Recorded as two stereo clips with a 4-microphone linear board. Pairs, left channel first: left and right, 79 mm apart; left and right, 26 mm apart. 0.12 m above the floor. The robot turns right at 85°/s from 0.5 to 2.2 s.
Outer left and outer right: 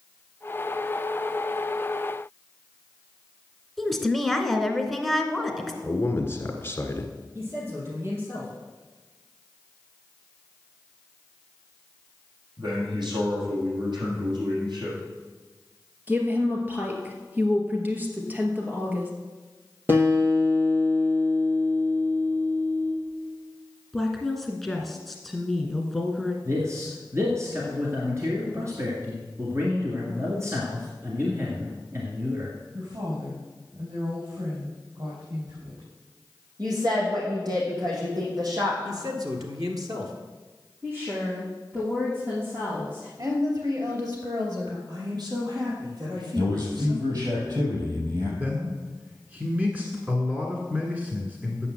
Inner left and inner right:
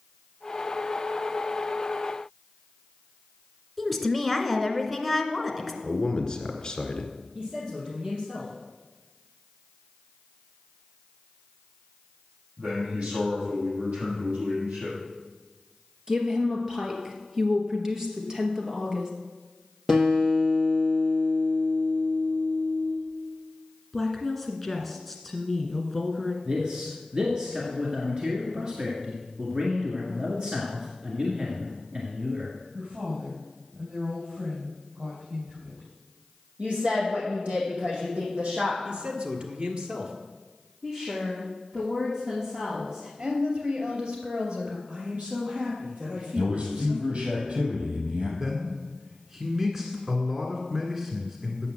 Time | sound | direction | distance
3.8 | a woman speaking | centre (ahead or behind) | 1.1 m
5.8 | a man speaking | 30° left (ahead or behind) | 1.4 m
7.3 | a man speaking | 35° right (ahead or behind) | 3 m
12.6 | a man speaking | 70° right (ahead or behind) | 5 m
16.1 | a woman speaking | 20° right (ahead or behind) | 2.0 m
19.9 | a guitar | 25° right (ahead or behind) | 4 m
23.9 | a woman speaking | centre (ahead or behind) | 1.7 m
26.4 | a man speaking | 35° right (ahead or behind) | 1.9 m
32.7 | a woman speaking | 60° right (ahead or behind) | 4.5 m
36.6 | a woman speaking | 55° right (ahead or behind) | 4.5 m
38.9 | a man speaking | 50° right (ahead or behind) | 1.8 m
40.8 | a woman speaking | 25° right (ahead or behind) | 4.5 m
43.2 | a woman speaking | 50° right (ahead or behind) | 3 m
44.9 | a man speaking | 60° right (ahead or behind) | 4.5 m
46.4 | a man speaking | 60° right (ahead or behind) | 4 m
48.4 | a man speaking | 20° right (ahead or behind) | 1.5 m